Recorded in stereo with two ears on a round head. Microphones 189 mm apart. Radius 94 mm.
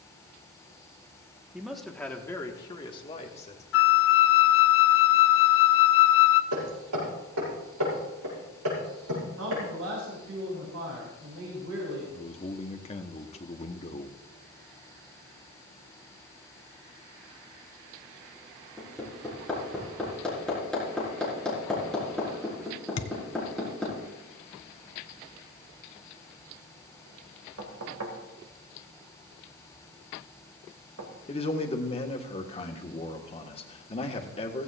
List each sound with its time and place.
1.5 s a man speaking: 5° right (ahead or behind), 1.1 m; by 3.6 s 35° left (ahead or behind), 1.8 m
3.7 s a flute: 65° left (ahead or behind), 0.6 m
6.5 s hammering: 90° right, 6.5 m
9.4 s a man speaking: 80° right, 5 m
12.1 s a man speaking: 30° left (ahead or behind), 0.9 m
18.8 s hammering: 5° left (ahead or behind), 4.5 m
23.0 s a thud: 70° left (ahead or behind), 0.8 m
27.6 s knocking: 75° right (ahead or behind), 2 m
31.3 s a man speaking: 30° left (ahead or behind), 1.3 m